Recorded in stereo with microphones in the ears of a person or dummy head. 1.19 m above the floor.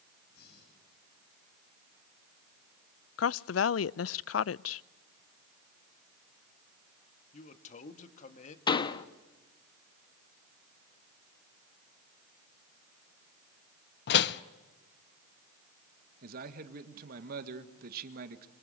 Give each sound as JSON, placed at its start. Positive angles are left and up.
{"t": 0.3, "sound": "breathing", "side_deg": 65, "distance_m": 9.5}
{"t": 3.2, "sound": "a woman speaking", "side_deg": 70, "distance_m": 0.5}
{"t": 7.3, "sound": "a man speaking", "side_deg": 45, "distance_m": 1.6}
{"t": 8.7, "sound": "a door slam", "side_deg": 30, "distance_m": 0.9}
{"t": 14.1, "sound": "a door slam", "side_deg": 70, "distance_m": 1.0}
{"t": 16.2, "sound": "a man speaking", "side_deg": -50, "distance_m": 1.5}